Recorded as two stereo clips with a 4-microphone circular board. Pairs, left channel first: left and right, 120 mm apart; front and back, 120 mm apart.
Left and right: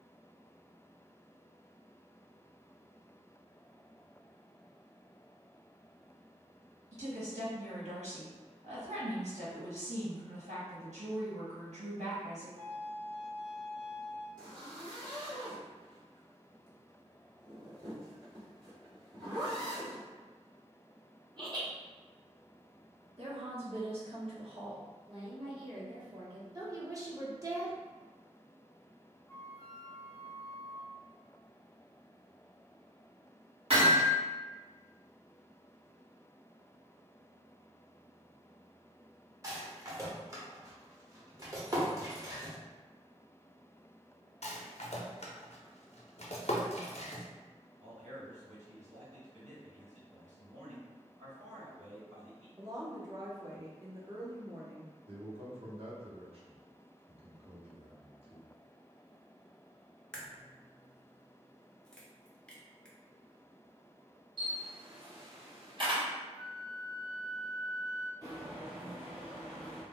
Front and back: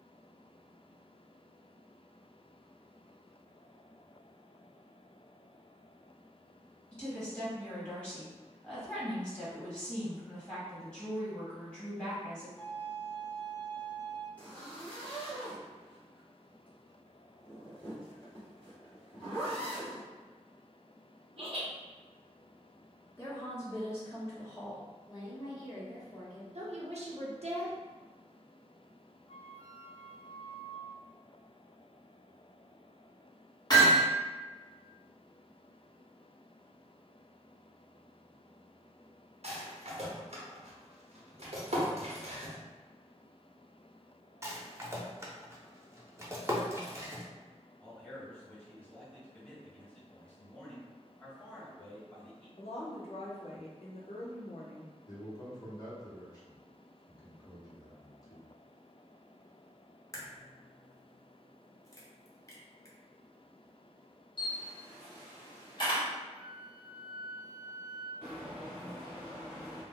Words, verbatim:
He took a step nearer Darcy, a threatening step it would seem from the fact that the jewelry worker drew back as if there Hans bid us come to a halt, laying my ear in their forehead. Don't you wish you were dead? Along the driveway in the early morning. They will come from that direction. You can go to that one too.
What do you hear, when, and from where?
6.9 s a woman speaking: 80° right, 1.7 m
12.6 s a violin: 65° right, 2.0 m
14.4 s a zipper: 70° right, 1.5 m
21.4 s laughter: 140° right, 1.1 m
23.2 s a woman speaking: 65° right, 1.3 m
25.1 s a woman speaking: 50° right, 1.2 m
26.6 s a woman speaking: 150° right, 0.8 m
29.3 s a flute: 20° left, 0.6 m
33.7 s hammering: 55° right, 1.4 m
39.4 s a rattle: 155° right, 0.8 m
44.4 s a rattle: 110° left, 0.5 m
47.8 s a man speaking: 80° right, 1.6 m
52.6 s a woman speaking: 30° right, 0.7 m
55.1 s a man speaking: 55° right, 1.1 m
60.1 s a crack: 15° left, 0.6 m
64.4 s a camera shutter: 45° right, 1.2 m
66.3 s a flute: 70° right, 0.7 m
68.2 s footsteps: 75° right, 1.8 m; by 69.8 s 5° left, 1.7 m